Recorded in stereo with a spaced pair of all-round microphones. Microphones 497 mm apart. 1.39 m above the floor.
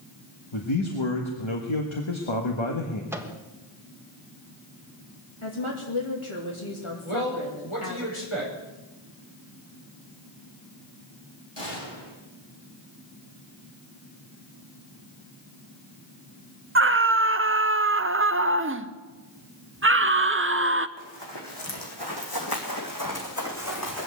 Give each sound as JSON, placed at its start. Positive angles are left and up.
{"t": 0.5, "sound": "a man speaking", "side_deg": 65, "distance_m": 1.7}
{"t": 3.1, "sound": "a microwave", "side_deg": -5, "distance_m": 1.2}
{"t": 5.4, "sound": "a woman speaking", "side_deg": 75, "distance_m": 2.5}
{"t": 7.0, "sound": "a man speaking", "side_deg": 75, "distance_m": 6.5}
{"t": 11.6, "sound": "a gunshot", "side_deg": 60, "distance_m": 6.5}
{"t": 16.8, "sound": "a scream", "side_deg": -25, "distance_m": 0.6}
{"t": 21.0, "sound": "running footsteps", "side_deg": 60, "distance_m": 3.0}